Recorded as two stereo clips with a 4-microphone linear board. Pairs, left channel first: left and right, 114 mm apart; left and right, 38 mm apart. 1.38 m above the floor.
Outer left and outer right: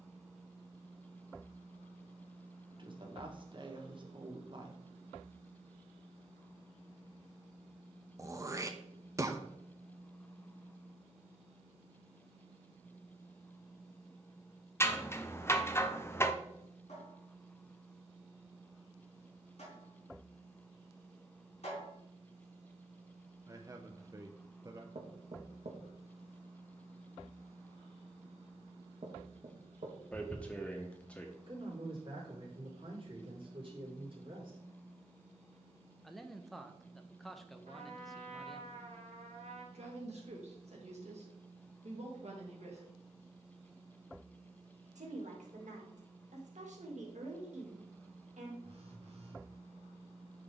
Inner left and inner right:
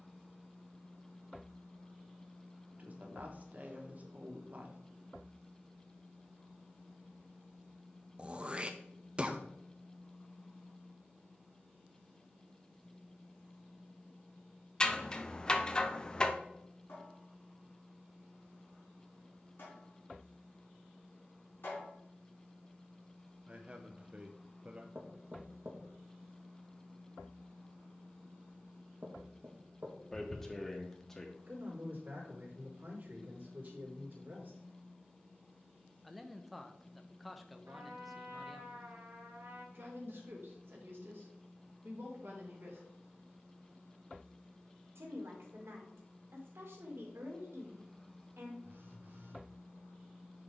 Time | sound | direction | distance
2.7 | a woman speaking | 40° right (ahead or behind) | 1.4 m
8.2 | throat clearing | 25° right (ahead or behind) | 0.6 m
14.8 | scissors | 20° left (ahead or behind) | 0.6 m
16.9 | a cupboard door | 65° left (ahead or behind) | 4 m
23.5 | a man speaking | 30° right (ahead or behind) | 0.5 m
24.9 | knocking | 70° right (ahead or behind) | 1.1 m
30.1 | tearing paper | 10° left (ahead or behind) | 0.9 m
31.5 | a man speaking | 45° right (ahead or behind) | 3.5 m
36.0 | a man speaking | centre (ahead or behind) | 0.7 m
37.7 | a trumpet | 85° right | 2 m
39.7 | a woman speaking | 65° right (ahead or behind) | 2 m
45.0 | a woman speaking | 85° right | 2 m
48.6 | a phone buzzing | 60° right (ahead or behind) | 1.9 m